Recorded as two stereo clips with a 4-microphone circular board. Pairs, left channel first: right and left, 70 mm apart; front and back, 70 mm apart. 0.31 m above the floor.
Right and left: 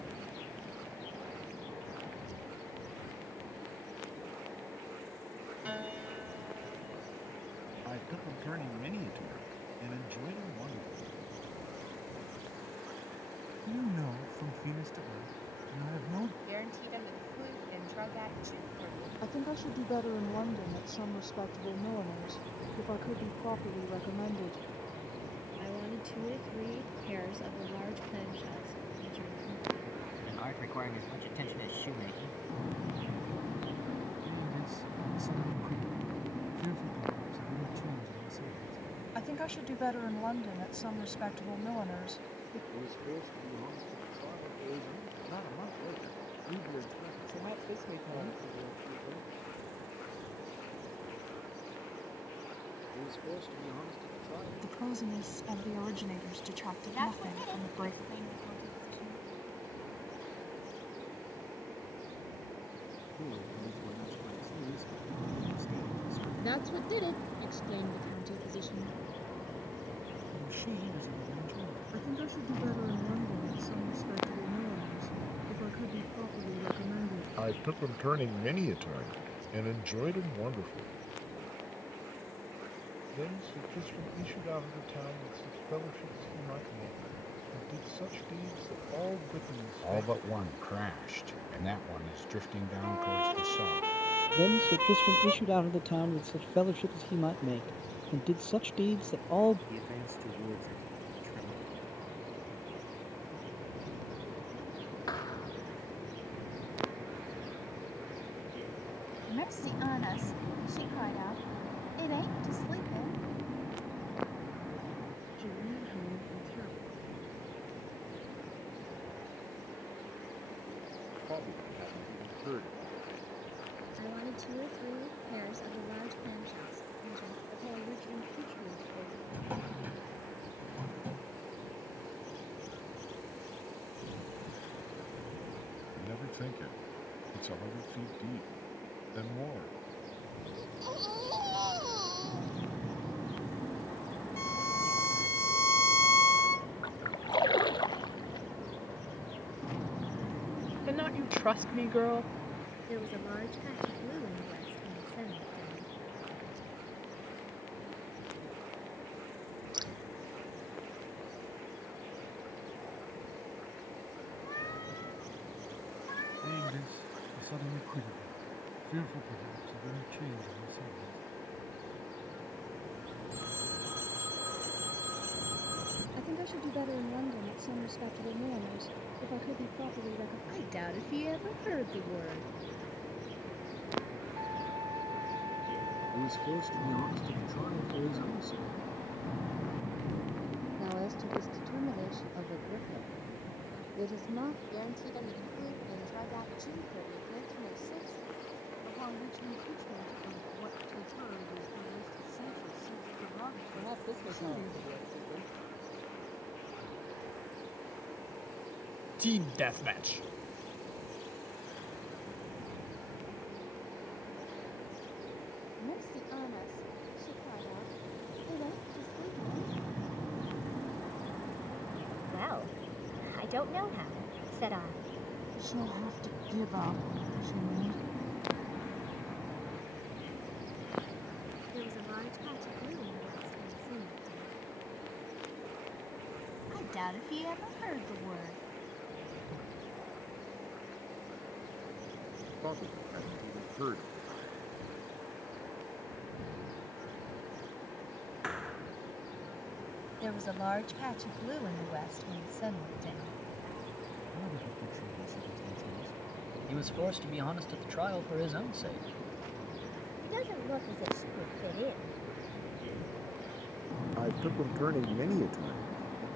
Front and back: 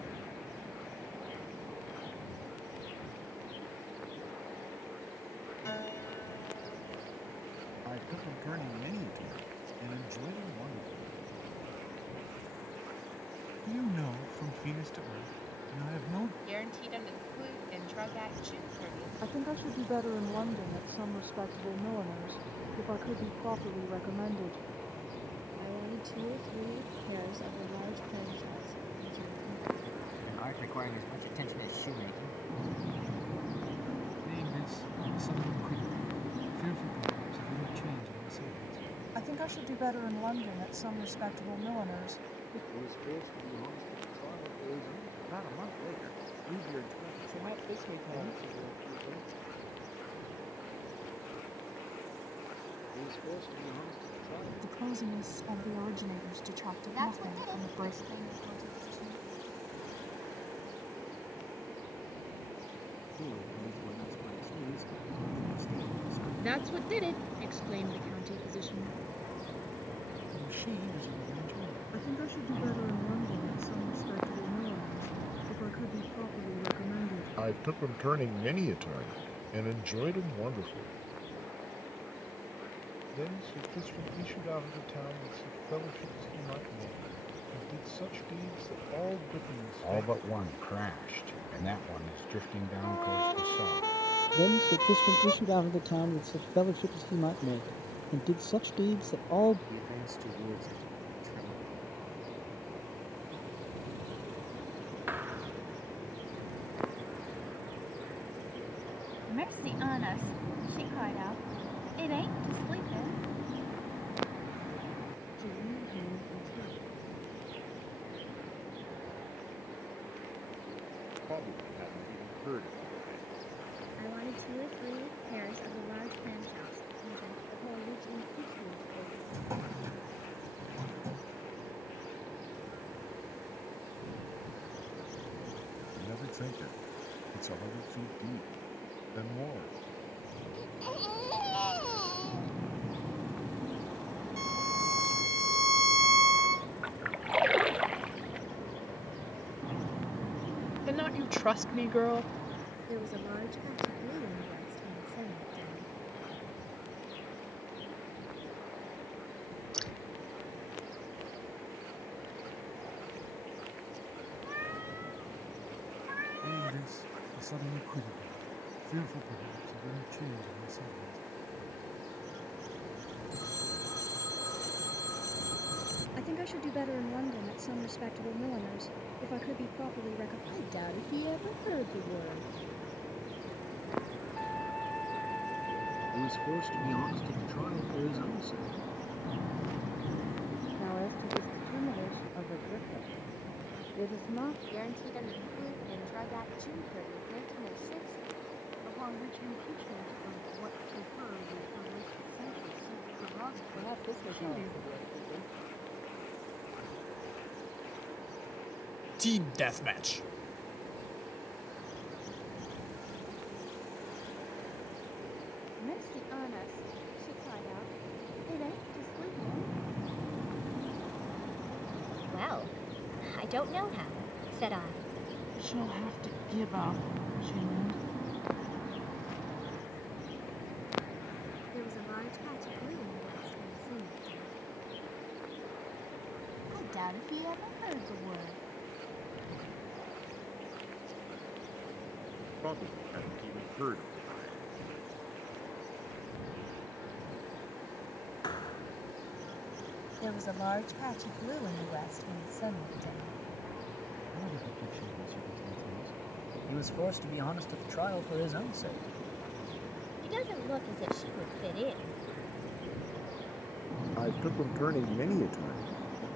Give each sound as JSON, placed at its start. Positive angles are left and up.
{"t": 5.7, "sound": "a piano", "azimuth_deg": 25}
{"t": 7.8, "sound": "a man speaking", "azimuth_deg": 150}
{"t": 13.7, "sound": "a man speaking", "azimuth_deg": 90}
{"t": 16.5, "sound": "a woman speaking", "azimuth_deg": 105}
{"t": 19.2, "sound": "a woman speaking", "azimuth_deg": -115}
{"t": 25.6, "sound": "a woman speaking", "azimuth_deg": 165}
{"t": 30.2, "sound": "a man speaking", "azimuth_deg": -35}
{"t": 34.2, "sound": "a man speaking", "azimuth_deg": 85}
{"t": 39.1, "sound": "a woman speaking", "azimuth_deg": -165}
{"t": 42.7, "sound": "a man speaking", "azimuth_deg": 45}
{"t": 45.2, "sound": "a man speaking", "azimuth_deg": -105}
{"t": 47.3, "sound": "a man speaking", "azimuth_deg": 135}
{"t": 52.9, "sound": "a man speaking", "azimuth_deg": 5}
{"t": 54.6, "sound": "a woman speaking", "azimuth_deg": 175}
{"t": 56.9, "sound": "a woman speaking", "azimuth_deg": -150}
{"t": 63.2, "sound": "a man speaking", "azimuth_deg": -45}
{"t": 66.4, "sound": "a woman speaking", "azimuth_deg": -105}
{"t": 70.3, "sound": "a man speaking", "azimuth_deg": 130}
{"t": 71.9, "sound": "a woman speaking", "azimuth_deg": 50}
{"t": 77.4, "sound": "a man speaking", "azimuth_deg": 135}
{"t": 83.1, "sound": "a man speaking", "azimuth_deg": 50}
{"t": 89.8, "sound": "a man speaking", "azimuth_deg": 0}
{"t": 92.8, "sound": "a trumpet", "azimuth_deg": 30}
{"t": 94.3, "sound": "a man speaking", "azimuth_deg": -15}
{"t": 99.7, "sound": "a man speaking", "azimuth_deg": 145}
{"t": 105.1, "sound": "a thud", "azimuth_deg": -120}
{"t": 109.3, "sound": "a woman speaking", "azimuth_deg": -115}
{"t": 115.4, "sound": "a woman speaking", "azimuth_deg": 10}
{"t": 121.3, "sound": "a man speaking", "azimuth_deg": 130}
{"t": 124.0, "sound": "a woman speaking", "azimuth_deg": 120}
{"t": 127.5, "sound": "a woman speaking", "azimuth_deg": 10}
{"t": 129.3, "sound": "a drawer", "azimuth_deg": 150}
{"t": 136.0, "sound": "a man speaking", "azimuth_deg": -30}
{"t": 140.5, "sound": "a baby crying", "azimuth_deg": 70}
{"t": 144.4, "sound": "a violin", "azimuth_deg": -140}
{"t": 146.8, "sound": "a splash", "azimuth_deg": -105}
{"t": 150.9, "sound": "a woman speaking", "azimuth_deg": 105}
{"t": 152.9, "sound": "a woman speaking", "azimuth_deg": -160}
{"t": 159.7, "sound": "dripping", "azimuth_deg": 80}
{"t": 164.4, "sound": "a cat meowing", "azimuth_deg": -125}
{"t": 166.4, "sound": "a man speaking", "azimuth_deg": 150}
{"t": 173.3, "sound": "a phone ringing", "azimuth_deg": 35}
{"t": 176.2, "sound": "a woman speaking", "azimuth_deg": 85}
{"t": 180.5, "sound": "a woman speaking", "azimuth_deg": -5}
{"t": 184.3, "sound": "a flute", "azimuth_deg": 75}
{"t": 186.1, "sound": "a man speaking", "azimuth_deg": -75}
{"t": 190.8, "sound": "a woman speaking", "azimuth_deg": 60}
{"t": 194.7, "sound": "a woman speaking", "azimuth_deg": -75}
{"t": 198.8, "sound": "a woman speaking", "azimuth_deg": -115}
{"t": 203.8, "sound": "a man speaking", "azimuth_deg": 50}
{"t": 209.2, "sound": "a man speaking", "azimuth_deg": 85}
{"t": 215.8, "sound": "a woman speaking", "azimuth_deg": -75}
{"t": 222.2, "sound": "a woman speaking", "azimuth_deg": 110}
{"t": 225.5, "sound": "a woman speaking", "azimuth_deg": 105}
{"t": 231.7, "sound": "a woman speaking", "azimuth_deg": 45}
{"t": 236.7, "sound": "a woman speaking", "azimuth_deg": 180}
{"t": 242.6, "sound": "a man speaking", "azimuth_deg": 120}
{"t": 248.4, "sound": "a thud", "azimuth_deg": 10}
{"t": 250.2, "sound": "a woman speaking", "azimuth_deg": -15}
{"t": 254.3, "sound": "a man speaking", "azimuth_deg": 115}
{"t": 256.7, "sound": "a man speaking", "azimuth_deg": 20}
{"t": 260.2, "sound": "a woman speaking", "azimuth_deg": 95}
{"t": 264.2, "sound": "a man speaking", "azimuth_deg": 45}